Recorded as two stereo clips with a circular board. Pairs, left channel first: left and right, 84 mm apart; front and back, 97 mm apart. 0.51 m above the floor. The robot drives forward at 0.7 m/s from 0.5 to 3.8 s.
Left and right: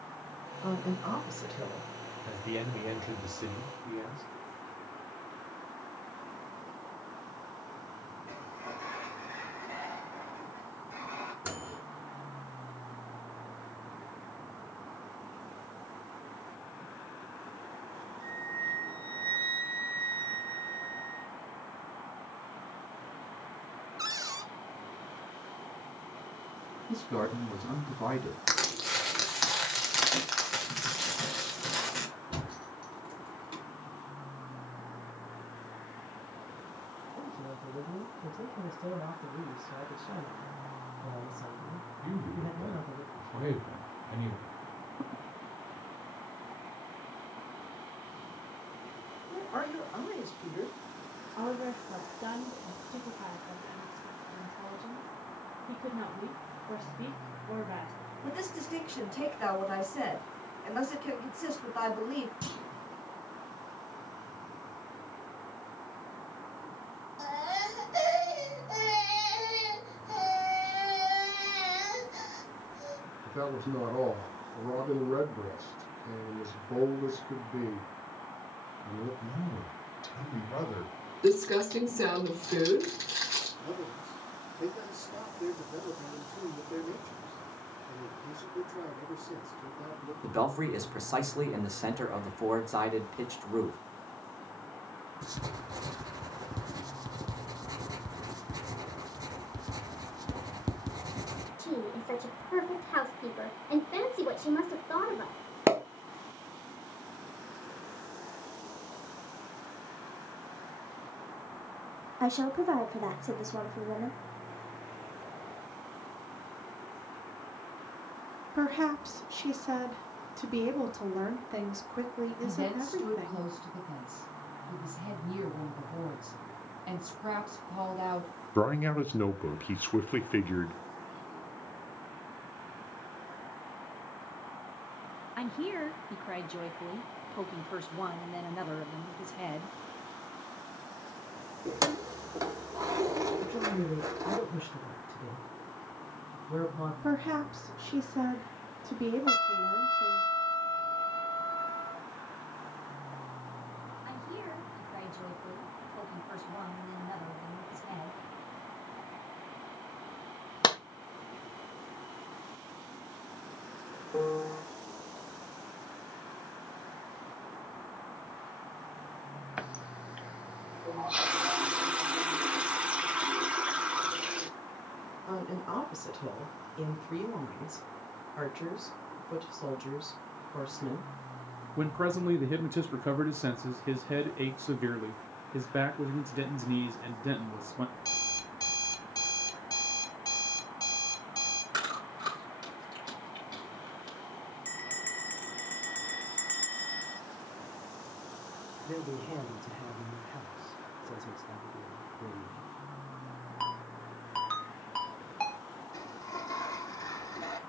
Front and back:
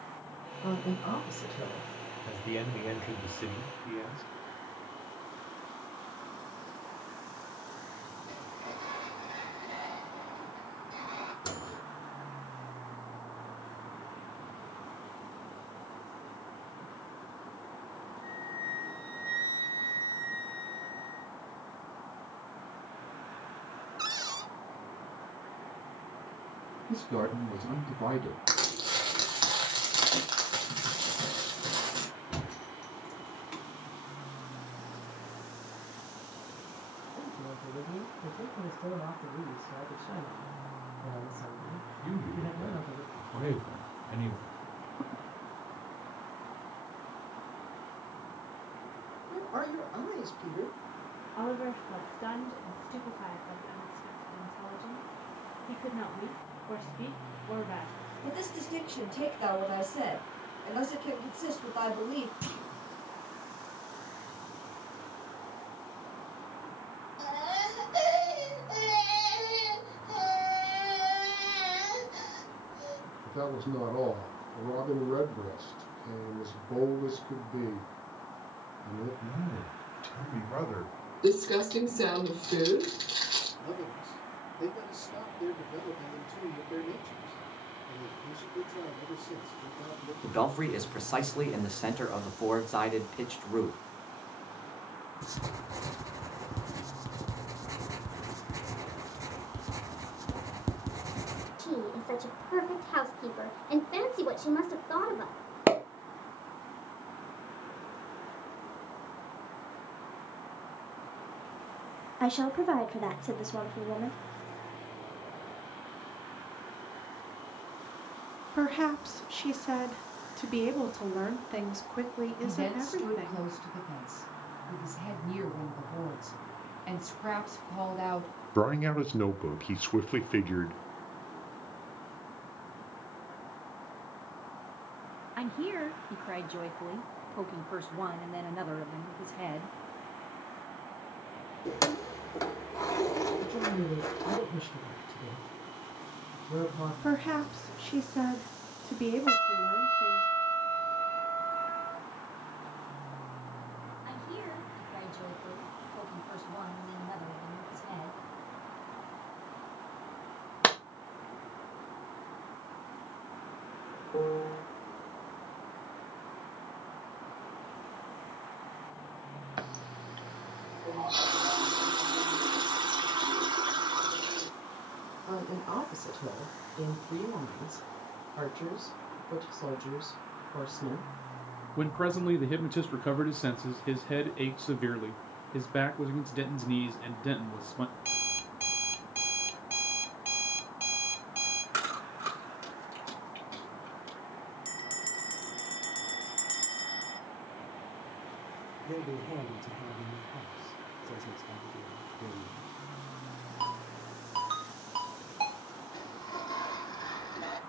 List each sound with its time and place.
0.6 s a woman speaking: straight ahead, 3 m
2.2 s a man speaking: 45° right, 2 m; by 4.2 s 85° right, 1.7 m
8.3 s a sliding door: 155° right, 2 m
11.4 s a microwave: 25° right, 1.4 m
18.2 s a flute: 160° right, 4 m
24.0 s a cupboard door: 130° right, 0.6 m
26.9 s a man speaking: 175° left, 4 m
28.5 s crushing: straight behind, 2 m
32.3 s a thud: 100° right, 3 m
37.1 s a man speaking: 110° right, 3 m
42.0 s a man speaking: 120° right, 1.8 m
44.6 s footsteps: 70° right, 0.8 m; by 47.6 s 140° right, 3 m
49.3 s a man speaking: 155° left, 2.5 m
51.4 s a woman speaking: 60° right, 1.9 m
58.2 s a woman speaking: straight behind, 3.5 m
62.4 s a clunk: 110° right, 1.4 m
67.2 s a baby crying: 135° right, 4 m
73.2 s a man speaking: 140° right, 4 m
79.2 s a man speaking: 70° left, 2.0 m
81.2 s crumpling: 140° right, 4 m
83.6 s a man speaking: 135° right, 4.5 m
90.2 s a man speaking: 75° right, 1.6 m
95.2 s writing: 125° right, 0.9 m
101.6 s a woman speaking: 45° left, 1.5 m
105.7 s a pop: 125° right, 0.6 m
112.2 s a woman speaking: 100° right, 0.9 m
118.5 s a woman speaking: 95° right, 1.4 m
122.4 s a woman speaking: 95° right, 3.5 m
128.6 s a man speaking: 55° left, 0.8 m
135.4 s a woman speaking: 140° left, 0.6 m
141.7 s keys jangling: 50° right, 0.7 m
143.4 s a woman speaking: 155° right, 2.5 m
147.0 s a woman speaking: 95° right, 1.1 m
149.3 s a trumpet: 65° left, 0.7 m
154.1 s a woman speaking: 130° right, 3.5 m
160.6 s a clap: 75° left, 1.0 m
164.1 s a piano: 10° left, 1.0 m
169.6 s a running tap: 165° right, 0.6 m
175.3 s a woman speaking: 170° right, 2 m
181.8 s a man speaking: 65° right, 0.7 m
188.0 s an alarm clock: 115° left, 0.8 m
191.7 s chewing: 120° right, 4.5 m
194.7 s a bell: 20° left, 0.6 m
198.8 s a man speaking: 170° right, 1.3 m
203.6 s a ringtone: 170° left, 2 m
205.9 s a sliding door: 45° left, 1.0 m